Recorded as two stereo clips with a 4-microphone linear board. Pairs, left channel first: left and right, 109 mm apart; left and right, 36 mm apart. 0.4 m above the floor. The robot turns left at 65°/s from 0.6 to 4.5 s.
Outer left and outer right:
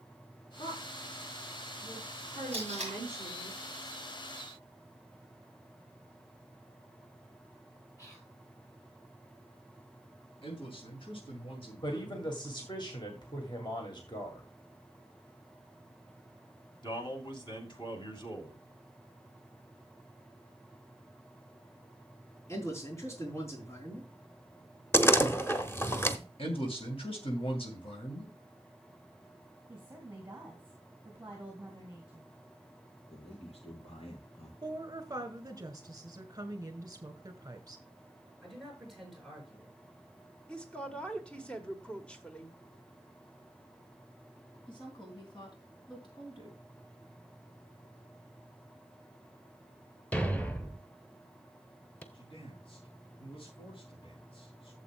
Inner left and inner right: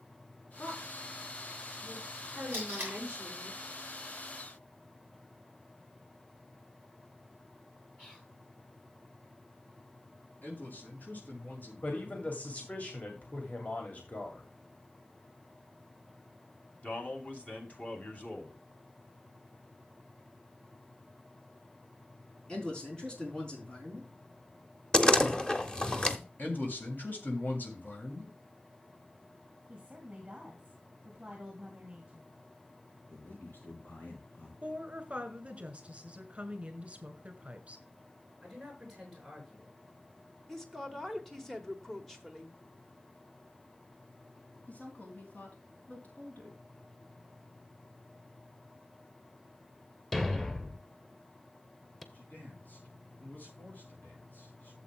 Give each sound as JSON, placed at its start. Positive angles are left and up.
{"t": 0.6, "sound": "a woman speaking", "side_deg": 60, "distance_m": 6.5}
{"t": 2.5, "sound": "tape being pulled", "side_deg": -65, "distance_m": 8.5}
{"t": 8.0, "sound": "whispering", "side_deg": 35, "distance_m": 2.0}
{"t": 10.4, "sound": "a man speaking", "side_deg": 55, "distance_m": 5.0}
{"t": 11.8, "sound": "a man speaking", "side_deg": 45, "distance_m": 1.9}
{"t": 16.8, "sound": "a man speaking", "side_deg": 45, "distance_m": 2.5}
{"t": 22.5, "sound": "a man speaking", "side_deg": 25, "distance_m": 4.5}
{"t": 24.9, "sound": "a door slam", "side_deg": 20, "distance_m": 1.0}
{"t": 26.4, "sound": "a man speaking", "side_deg": 55, "distance_m": 2.0}
{"t": 29.7, "sound": "a woman speaking", "side_deg": -15, "distance_m": 3.0}
{"t": 33.1, "sound": "a man speaking", "side_deg": 70, "distance_m": 6.0}
{"t": 34.6, "sound": "a woman speaking", "side_deg": -30, "distance_m": 1.8}
{"t": 38.4, "sound": "a man speaking", "side_deg": 0, "distance_m": 6.5}
{"t": 40.5, "sound": "a woman speaking", "side_deg": 10, "distance_m": 1.6}
{"t": 44.7, "sound": "a woman speaking", "side_deg": 45, "distance_m": 4.0}
{"t": 50.1, "sound": "a thud", "side_deg": 10, "distance_m": 1.1}
{"t": 52.1, "sound": "a man speaking", "side_deg": 55, "distance_m": 4.5}